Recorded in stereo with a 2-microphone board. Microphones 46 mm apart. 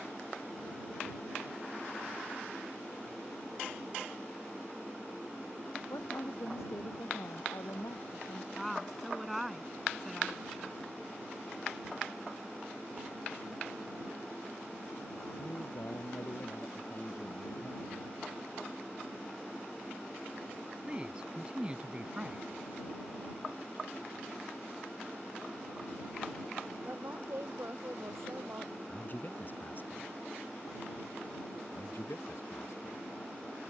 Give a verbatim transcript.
What might have been the state of her hair I will not pretend to know. Ah, so would I, said Agatha. You're going whether or not it becomes your own concern. Please, continue to be frank. But Marquis Burford was so long. How'd you get this passport? How'd you get this passport?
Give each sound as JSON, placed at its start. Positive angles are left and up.
{"t": 5.9, "sound": "a woman speaking", "side_deg": 80}
{"t": 8.6, "sound": "a woman speaking", "side_deg": 0}
{"t": 15.4, "sound": "a man speaking", "side_deg": 70}
{"t": 20.9, "sound": "a man speaking", "side_deg": -25}
{"t": 26.9, "sound": "a woman speaking", "side_deg": -65}
{"t": 28.9, "sound": "a man speaking", "side_deg": 45}
{"t": 31.7, "sound": "a man speaking", "side_deg": 65}